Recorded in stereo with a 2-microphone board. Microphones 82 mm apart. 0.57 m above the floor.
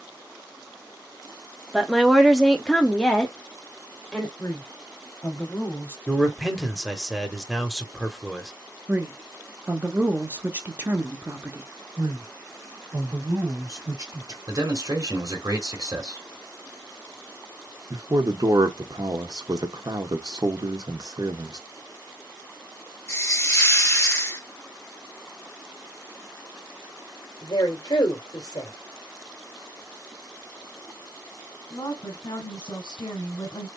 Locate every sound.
1.7 s a woman speaking: centre (ahead or behind), 1.0 m; by 4.3 s 10° left (ahead or behind), 1.4 m
4.4 s a man speaking: 30° left (ahead or behind), 1.9 m
6.1 s a man speaking: centre (ahead or behind), 1.1 m
8.9 s a man speaking: 25° right (ahead or behind), 1.0 m
12.0 s a man speaking: 50° right (ahead or behind), 1.7 m
14.5 s a man speaking: 50° right (ahead or behind), 2.0 m
17.9 s a man speaking: 55° right (ahead or behind), 1.0 m
23.1 s a hiss: 35° left (ahead or behind), 1.6 m
27.4 s a woman speaking: 55° left (ahead or behind), 1.8 m
31.7 s a woman speaking: 65° left (ahead or behind), 2.0 m